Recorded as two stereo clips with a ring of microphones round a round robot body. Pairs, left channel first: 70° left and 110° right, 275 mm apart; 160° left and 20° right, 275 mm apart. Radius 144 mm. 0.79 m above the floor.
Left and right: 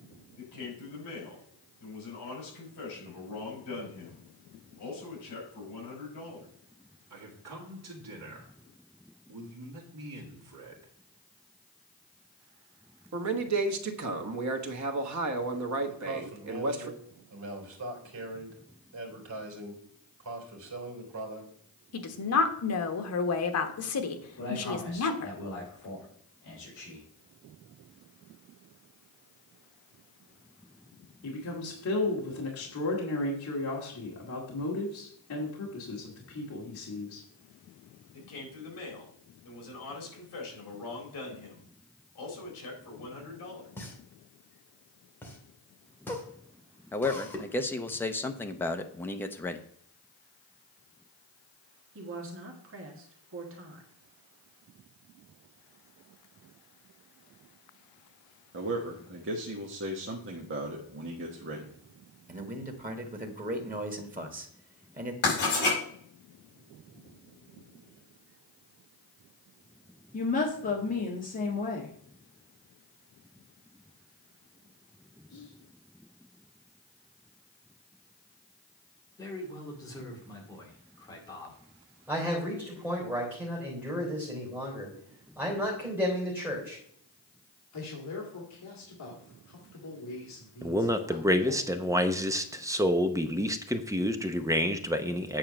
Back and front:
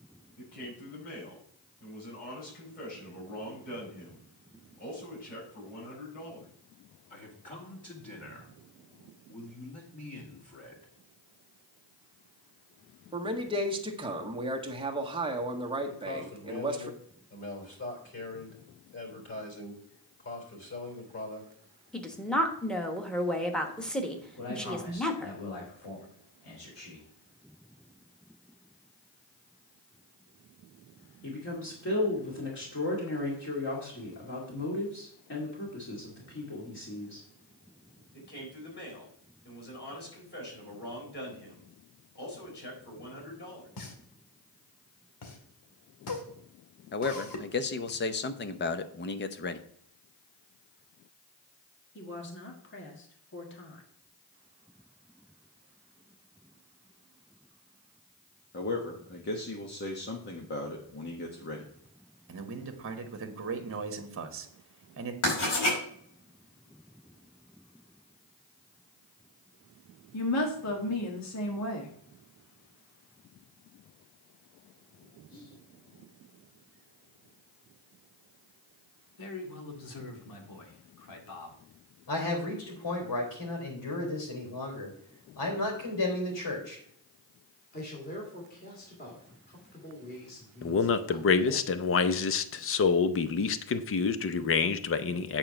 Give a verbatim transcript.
It came through the mail and was an honest confession of a wrong done him. Also a check for one hundred dollars. I have come to dinner. Will you let me in, Fred? For many days to come, we are to have Ohio on the right bank and West Virginia. Amount of stock carried, advertising, cost of selling the product. He does not know her way about the city, well, and she is never. That will I perform, answered she. He becomes filled with an extraordinary curiosity about the motives and the purposes of the people he sees. It came through the mail and was an honest confession of a wrong done him. Also a check for one hundred dollars. However, I guess he will say something about it when he gets ready. He was not pressed for time. However, I guess he will say something about it when he gets ready. And the wind departed with a great noise and fuss, and it... You must love me in the same way. Very well observed, my boy, cried Bob. I have reached a point where I cannot endure this any longer. I am not condemning the church. I shall therefore cast about for comfortable ways. Will not the bravest and wisest soul be least confused or deranged by any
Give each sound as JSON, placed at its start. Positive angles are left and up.
{"t": 0.4, "sound": "a man speaking", "azimuth_deg": 100, "distance_m": 6.0}
{"t": 7.1, "sound": "a man speaking", "azimuth_deg": -140, "distance_m": 2.0}
{"t": 13.1, "sound": "a man speaking", "azimuth_deg": -95, "distance_m": 1.3}
{"t": 15.9, "sound": "a man speaking", "azimuth_deg": -155, "distance_m": 3.5}
{"t": 21.9, "sound": "a woman speaking", "azimuth_deg": 70, "distance_m": 1.4}
{"t": 24.4, "sound": "a man speaking", "azimuth_deg": 115, "distance_m": 4.0}
{"t": 31.2, "sound": "a woman speaking", "azimuth_deg": 110, "distance_m": 2.0}
{"t": 38.1, "sound": "a man speaking", "azimuth_deg": 105, "distance_m": 4.5}
{"t": 43.8, "sound": "a pop", "azimuth_deg": 150, "distance_m": 1.9}
{"t": 46.9, "sound": "a man speaking", "azimuth_deg": 145, "distance_m": 0.8}
{"t": 52.0, "sound": "a woman speaking", "azimuth_deg": -155, "distance_m": 1.7}
{"t": 58.5, "sound": "a man speaking", "azimuth_deg": -155, "distance_m": 1.1}
{"t": 62.3, "sound": "a man speaking", "azimuth_deg": -55, "distance_m": 1.3}
{"t": 65.2, "sound": "writing", "azimuth_deg": 120, "distance_m": 5.5}
{"t": 70.1, "sound": "a woman speaking", "azimuth_deg": 130, "distance_m": 1.5}
{"t": 75.3, "sound": "whispering", "azimuth_deg": 115, "distance_m": 6.0}
{"t": 79.2, "sound": "a man speaking", "azimuth_deg": 145, "distance_m": 2.0}
{"t": 82.1, "sound": "a man speaking", "azimuth_deg": 160, "distance_m": 3.5}
{"t": 87.7, "sound": "a man speaking", "azimuth_deg": 100, "distance_m": 2.5}
{"t": 90.6, "sound": "a man speaking", "azimuth_deg": 170, "distance_m": 0.7}